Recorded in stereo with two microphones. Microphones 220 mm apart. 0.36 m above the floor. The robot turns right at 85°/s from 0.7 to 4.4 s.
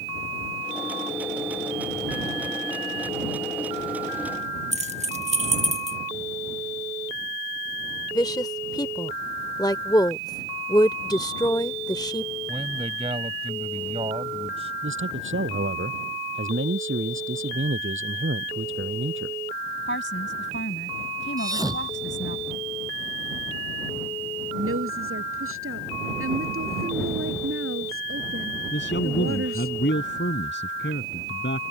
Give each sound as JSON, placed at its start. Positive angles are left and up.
{"t": 4.7, "sound": "keys jangling", "side_deg": -30}
{"t": 8.2, "sound": "a woman speaking", "side_deg": 15}
{"t": 12.5, "sound": "a man speaking", "side_deg": -30}
{"t": 14.8, "sound": "a man speaking", "side_deg": -65}
{"t": 19.9, "sound": "a woman speaking", "side_deg": 65}
{"t": 21.4, "sound": "a thud", "side_deg": -15}
{"t": 24.5, "sound": "a woman speaking", "side_deg": -75}
{"t": 28.7, "sound": "a man speaking", "side_deg": 60}